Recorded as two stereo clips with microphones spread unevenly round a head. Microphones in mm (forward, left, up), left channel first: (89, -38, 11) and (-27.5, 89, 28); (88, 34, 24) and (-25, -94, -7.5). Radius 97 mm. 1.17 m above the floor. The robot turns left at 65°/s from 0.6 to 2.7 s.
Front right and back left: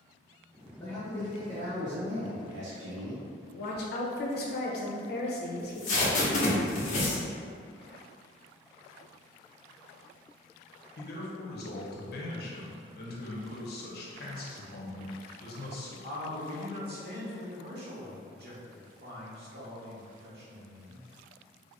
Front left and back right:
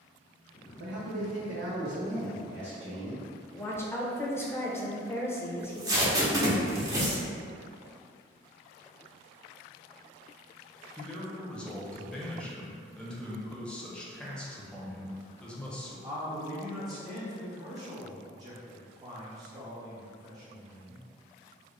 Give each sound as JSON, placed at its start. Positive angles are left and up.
{"t": 0.8, "sound": "a man speaking", "azimuth_deg": -110, "distance_m": 0.6}
{"t": 3.5, "sound": "a woman speaking", "azimuth_deg": -30, "distance_m": 0.8}
{"t": 5.6, "sound": "tape being pulled", "azimuth_deg": -60, "distance_m": 0.7}
{"t": 11.0, "sound": "a man speaking", "azimuth_deg": -40, "distance_m": 0.8}
{"t": 16.0, "sound": "a man speaking", "azimuth_deg": 165, "distance_m": 1.0}